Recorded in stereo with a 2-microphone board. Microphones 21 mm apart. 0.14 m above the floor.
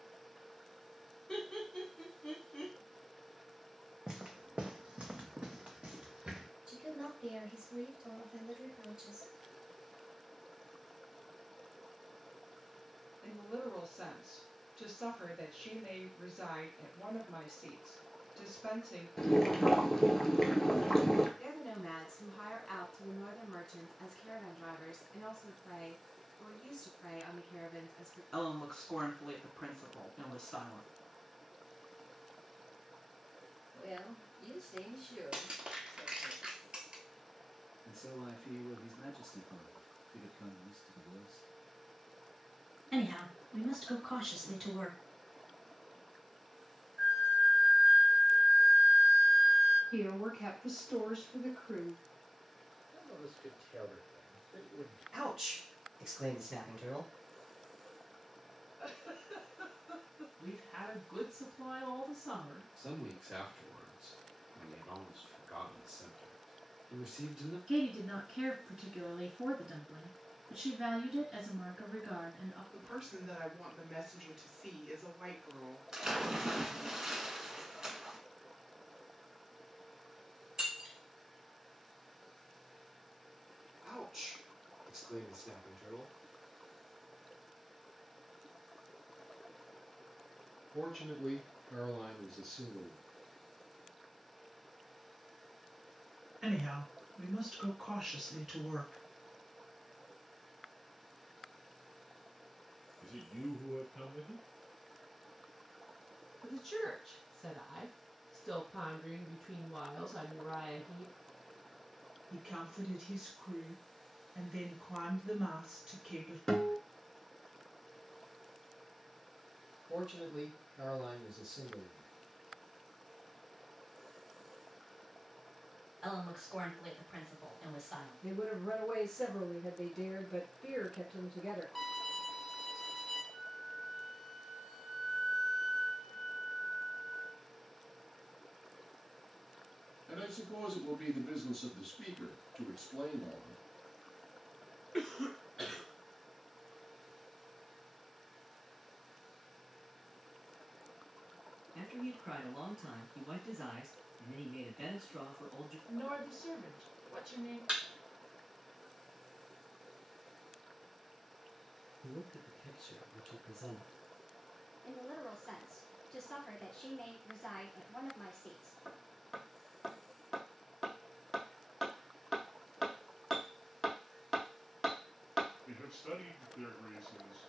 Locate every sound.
1.3 s laughter: 20° left (ahead or behind), 1.4 m
4.1 s footsteps: 40° right (ahead or behind), 0.6 m; by 6.5 s 55° right (ahead or behind), 1.2 m
6.7 s a woman speaking: 40° right (ahead or behind), 1.5 m
13.2 s a woman speaking: 30° right (ahead or behind), 1.8 m
19.2 s boiling: 15° left (ahead or behind), 0.5 m
21.4 s a woman speaking: 25° left (ahead or behind), 1.3 m
28.3 s a woman speaking: 25° left (ahead or behind), 1.2 m
33.7 s a woman speaking: 10° left (ahead or behind), 1.4 m
35.3 s crushing: 60° right (ahead or behind), 0.8 m
37.8 s a man speaking: 10° left (ahead or behind), 1.1 m
42.9 s a woman speaking: 10° right (ahead or behind), 1.5 m
47.0 s a flute: 45° right (ahead or behind), 1.1 m
49.9 s a woman speaking: 5° right (ahead or behind), 1.4 m
52.9 s a man speaking: 5° right (ahead or behind), 1.1 m
55.1 s a man speaking: 30° right (ahead or behind), 2 m
58.8 s a giggle: 20° right (ahead or behind), 1.7 m
60.4 s a woman speaking: 5° right (ahead or behind), 1.8 m
62.8 s a man speaking: 35° right (ahead or behind), 1.8 m
67.7 s a woman speaking: 35° right (ahead or behind), 1.8 m
72.7 s a woman speaking: 25° right (ahead or behind), 1.7 m
75.9 s a splash: 35° right (ahead or behind), 0.5 m
80.6 s breaking glass: 30° right (ahead or behind), 1.3 m
83.8 s a man speaking: 20° right (ahead or behind), 1.7 m
90.7 s a man speaking: 5° right (ahead or behind), 1.7 m
96.4 s a woman speaking: 20° right (ahead or behind), 1.9 m
103.0 s a man speaking: 25° left (ahead or behind), 1.5 m
106.4 s a woman speaking: 15° left (ahead or behind), 1.4 m
112.3 s a woman speaking: 25° right (ahead or behind), 2.0 m
116.5 s a guitar: 25° left (ahead or behind), 0.7 m
119.9 s a man speaking: 35° right (ahead or behind), 2 m
126.0 s a woman speaking: 30° right (ahead or behind), 1.9 m
128.2 s a woman speaking: 20° left (ahead or behind), 1.1 m
131.8 s a violin: 20° left (ahead or behind), 0.9 m
133.3 s a flute: 30° right (ahead or behind), 1.3 m
140.1 s a man speaking: 5° left (ahead or behind), 1.7 m
144.9 s a cough: 5° left (ahead or behind), 1.6 m
151.7 s a man speaking: 20° right (ahead or behind), 1.1 m
155.9 s a woman speaking: 30° right (ahead or behind), 1.6 m
157.7 s a thud: 55° right (ahead or behind), 0.9 m
162.0 s a man speaking: 25° left (ahead or behind), 1.3 m
164.8 s a woman speaking: 25° left (ahead or behind), 1.4 m
168.8 s hammering: centre (ahead or behind), 0.6 m
175.7 s a man speaking: 20° left (ahead or behind), 1.3 m